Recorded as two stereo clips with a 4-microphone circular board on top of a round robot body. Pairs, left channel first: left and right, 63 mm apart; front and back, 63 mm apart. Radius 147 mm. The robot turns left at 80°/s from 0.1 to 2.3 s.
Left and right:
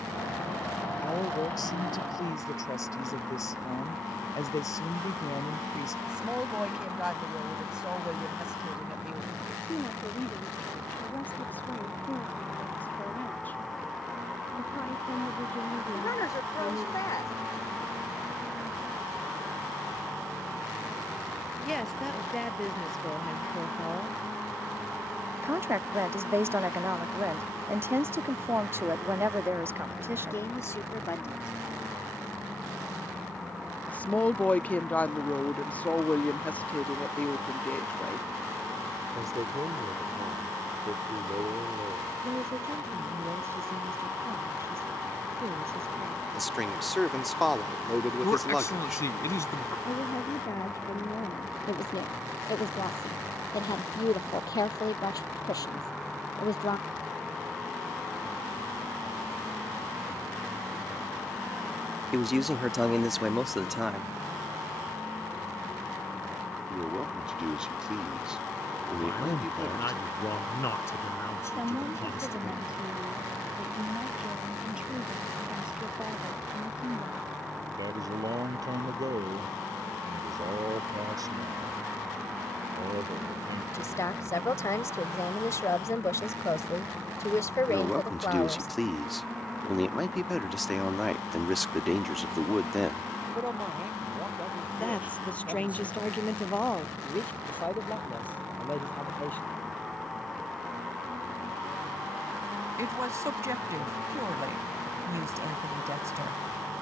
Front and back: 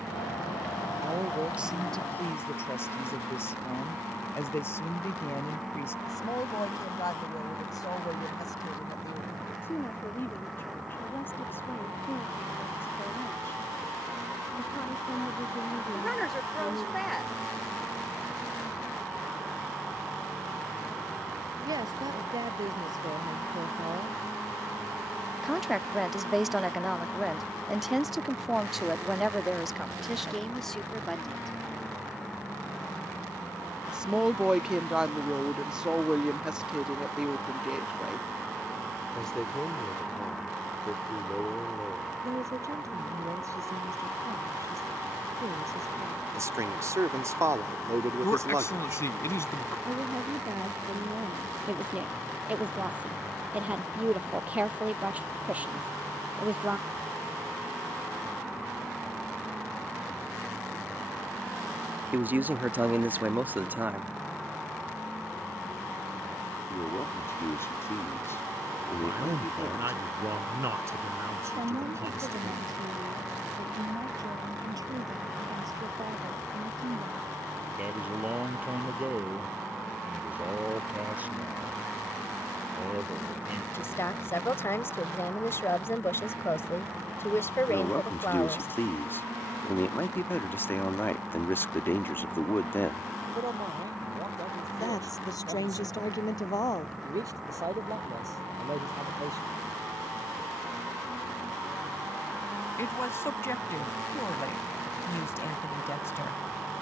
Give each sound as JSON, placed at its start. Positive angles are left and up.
{"t": 1.0, "sound": "a woman speaking", "azimuth_deg": 155}
{"t": 6.0, "sound": "a woman speaking", "azimuth_deg": -15}
{"t": 9.6, "sound": "a woman speaking", "azimuth_deg": 35}
{"t": 15.9, "sound": "a woman speaking", "azimuth_deg": 90}
{"t": 21.6, "sound": "a woman speaking", "azimuth_deg": 175}
{"t": 25.4, "sound": "a woman speaking", "azimuth_deg": -95}
{"t": 30.3, "sound": "a woman speaking", "azimuth_deg": 80}
{"t": 33.9, "sound": "a woman speaking", "azimuth_deg": 120}
{"t": 39.1, "sound": "a man speaking", "azimuth_deg": -80}
{"t": 42.2, "sound": "a woman speaking", "azimuth_deg": -140}
{"t": 46.3, "sound": "a man speaking", "azimuth_deg": 180}
{"t": 48.2, "sound": "a man speaking", "azimuth_deg": 45}
{"t": 49.9, "sound": "a woman speaking", "azimuth_deg": 130}
{"t": 51.7, "sound": "a woman speaking", "azimuth_deg": 115}
{"t": 62.1, "sound": "a man speaking", "azimuth_deg": -175}
{"t": 66.7, "sound": "a man speaking", "azimuth_deg": -20}
{"t": 68.9, "sound": "a man speaking", "azimuth_deg": 135}
{"t": 71.6, "sound": "a woman speaking", "azimuth_deg": -165}
{"t": 77.7, "sound": "a man speaking", "azimuth_deg": -115}
{"t": 83.7, "sound": "a woman speaking", "azimuth_deg": 50}
{"t": 87.7, "sound": "a man speaking", "azimuth_deg": 0}
{"t": 93.2, "sound": "a man speaking", "azimuth_deg": -160}
{"t": 94.8, "sound": "a woman speaking", "azimuth_deg": 20}
{"t": 97.0, "sound": "a man speaking", "azimuth_deg": 155}
{"t": 102.8, "sound": "a woman speaking", "azimuth_deg": -45}